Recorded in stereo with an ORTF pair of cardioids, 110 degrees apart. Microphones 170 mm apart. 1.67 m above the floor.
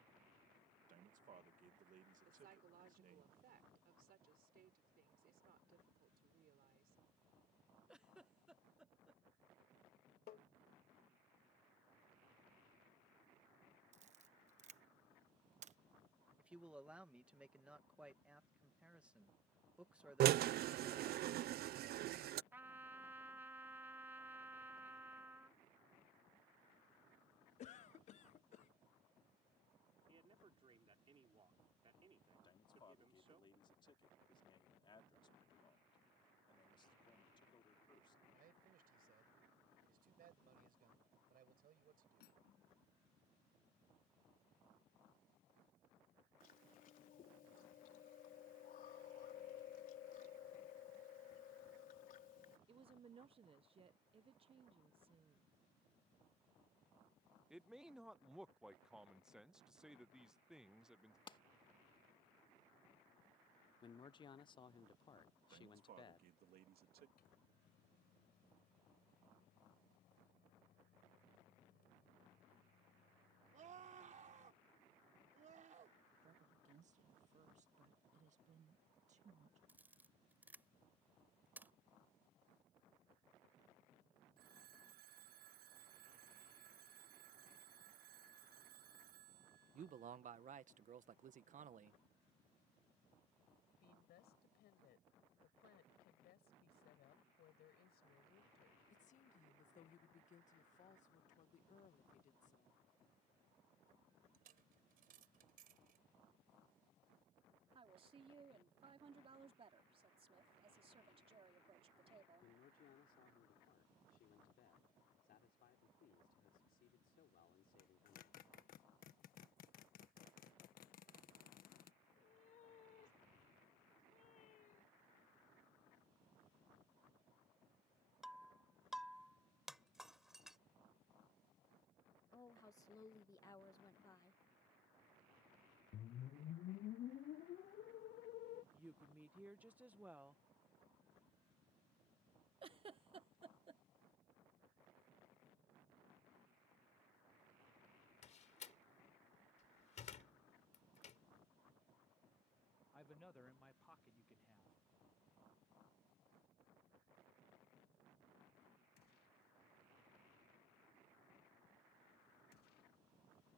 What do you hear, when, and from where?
0.9 s a man speaking: 50° right
2.2 s a woman speaking: 65° right
7.9 s a giggle: 5° right
10.3 s tapping: 65° left
13.9 s a camera shutter: 45° right
16.4 s a man speaking: 5° right
20.2 s a drill: 65° right
22.5 s a trumpet: 10° right
27.6 s a cough: 45° left
30.1 s a man speaking: 35° right
32.4 s a man speaking: 30° left
38.3 s a man speaking: 60° right
42.2 s cutlery clinking: 70° left
46.4 s chewing: 55° left
52.7 s a woman speaking: 35° right
57.5 s a man speaking: 5° right
61.3 s a clap: 30° left
63.8 s a man speaking: 30° left
65.5 s a man speaking: 65° right
67.2 s a microwave: 65° left
73.5 s a scream: 45° right
76.2 s a woman speaking: 45° right
79.7 s a camera shutter: 10° right
84.4 s a phone ringing: 70° right
89.7 s a man speaking: 50° right
93.8 s a woman speaking: 70° left
98.9 s a woman speaking: 45° left
104.3 s a dropped coin: 60° right
107.8 s a woman speaking: 35° right
112.4 s a man speaking: 65° left
117.8 s a zipper: 60° left
122.0 s a cat meowing: 55° left
128.2 s breaking glass: straight ahead
132.3 s a woman speaking: 20° left
135.9 s a whoosh: 55° left
138.7 s a woman speaking: 10° right
142.6 s a giggle: 30° right
148.2 s a door slam: 45° left
152.9 s a man speaking: 5° left
159.0 s a gunshot: 70° left